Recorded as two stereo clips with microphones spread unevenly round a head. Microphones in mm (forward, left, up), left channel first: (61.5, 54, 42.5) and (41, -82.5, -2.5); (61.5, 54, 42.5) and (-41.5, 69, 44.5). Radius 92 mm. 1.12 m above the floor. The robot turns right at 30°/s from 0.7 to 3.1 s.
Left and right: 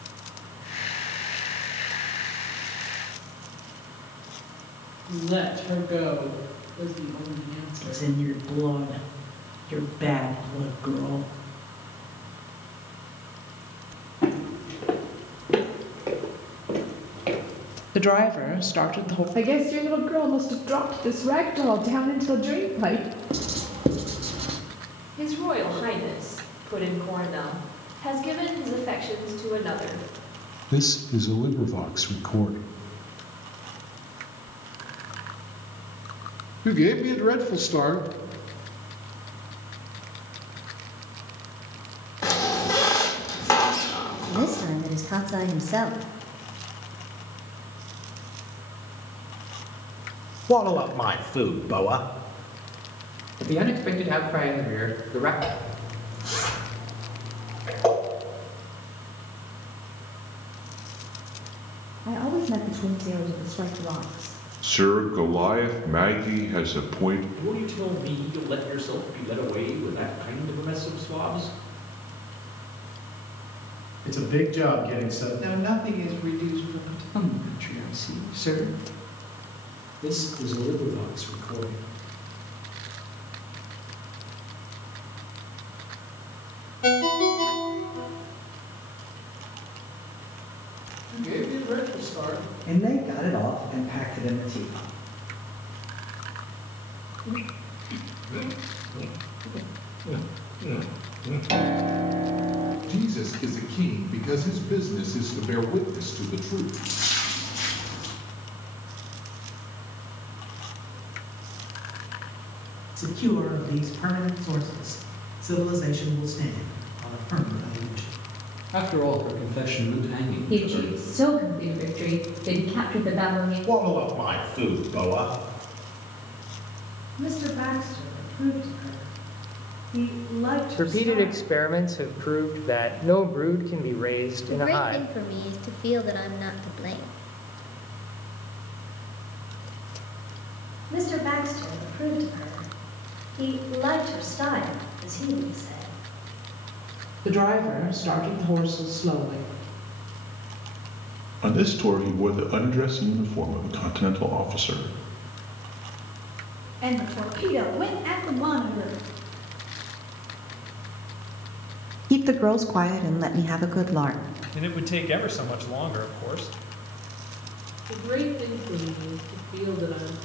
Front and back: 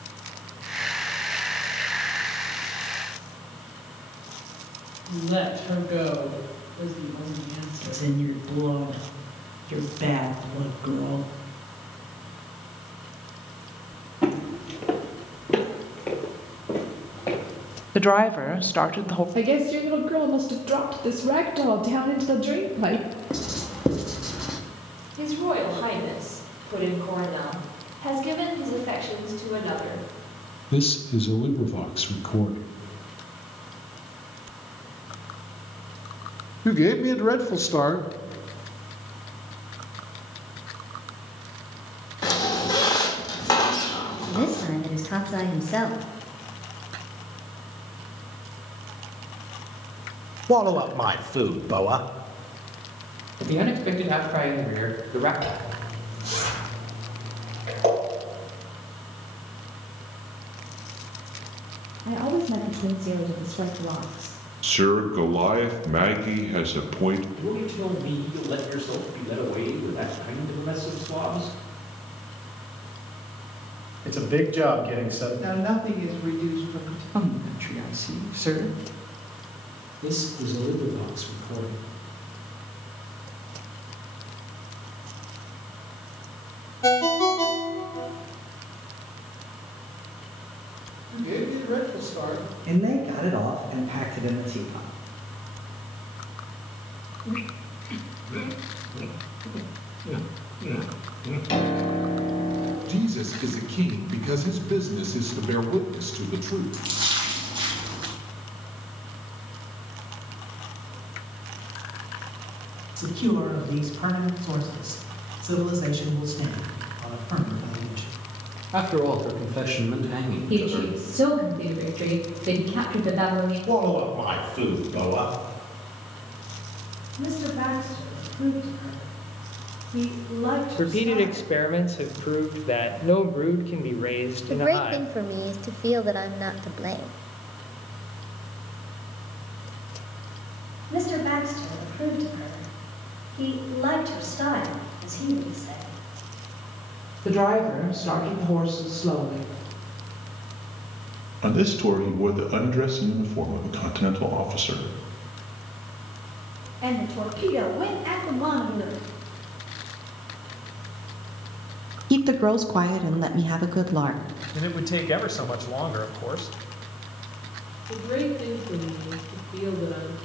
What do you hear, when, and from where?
5.1 s a woman speaking: 155° right, 2.5 m
7.8 s a woman speaking: 170° left, 1.1 m
14.2 s footsteps: 95° left, 1.5 m; by 17.9 s 75° right, 1.6 m
17.9 s a woman speaking: 60° left, 0.5 m
19.4 s a woman speaking: 165° right, 0.5 m
23.3 s writing: 105° right, 0.6 m
25.2 s a woman speaking: straight behind, 3 m
30.7 s a man speaking: 10° left, 0.7 m
36.6 s a man speaking: 55° left, 0.6 m
42.2 s a squeak: 35° left, 0.6 m
44.3 s a woman speaking: 80° right, 0.6 m
50.5 s a man speaking: 165° left, 0.5 m
53.4 s a man speaking: 170° left, 1.6 m
55.4 s a zipper: 165° left, 3.5 m
62.0 s a woman speaking: 160° right, 0.7 m
64.6 s a man speaking: 160° right, 0.6 m
67.3 s a man speaking: 130° right, 3 m
74.0 s a man speaking: 100° left, 1.8 m
75.4 s a woman speaking: 120° right, 2.5 m
77.1 s a man speaking: 105° left, 1.5 m
80.0 s a man speaking: 175° left, 2 m
86.8 s a ringtone: 55° left, 0.8 m
91.1 s a man speaking: 160° right, 3.5 m
92.7 s a man speaking: 150° left, 1.0 m
97.2 s a squeak: 65° left, 0.9 m
101.5 s a piano: 60° right, 1.0 m
102.8 s a man speaking: 155° left, 1.2 m
106.7 s a splash: 135° left, 1.5 m
113.0 s a man speaking: 130° left, 2.5 m
118.7 s a man speaking: 115° left, 1.1 m
120.5 s a woman speaking: 175° right, 1.2 m
123.7 s a man speaking: 165° right, 1.8 m
127.2 s a woman speaking: 170° right, 2 m
130.8 s a man speaking: 15° left, 0.6 m
134.5 s a woman speaking: 110° left, 0.5 m
140.9 s a woman speaking: 165° right, 3.5 m
147.2 s a woman speaking: 90° right, 1.0 m
151.4 s a man speaking: 155° right, 0.8 m
156.8 s a woman speaking: 135° right, 0.9 m
162.1 s a woman speaking: 155° right, 0.5 m
164.5 s a man speaking: 40° left, 0.9 m
167.9 s a woman speaking: 85° right, 1.0 m